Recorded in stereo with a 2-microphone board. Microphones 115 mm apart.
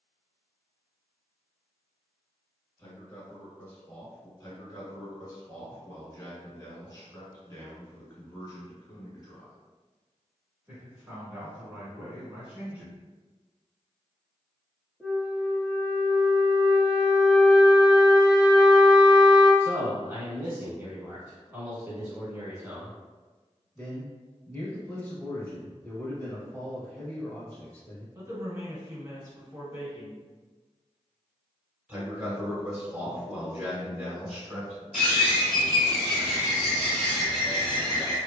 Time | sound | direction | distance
2.8 | a man speaking | 30° left (ahead or behind) | 1.3 m
4.4 | a man speaking | 30° left (ahead or behind) | 1.3 m
10.7 | a man speaking | 15° right (ahead or behind) | 1.6 m
15.0 | a flute | 10° right (ahead or behind) | 1.3 m
19.6 | a man speaking | 20° right (ahead or behind) | 1.5 m
23.8 | a man speaking | 15° left (ahead or behind) | 1.2 m
28.1 | a man speaking | 30° right (ahead or behind) | 1.2 m
31.9 | a man speaking | 15° right (ahead or behind) | 1.7 m
34.9 | a bird | centre (ahead or behind) | 1.7 m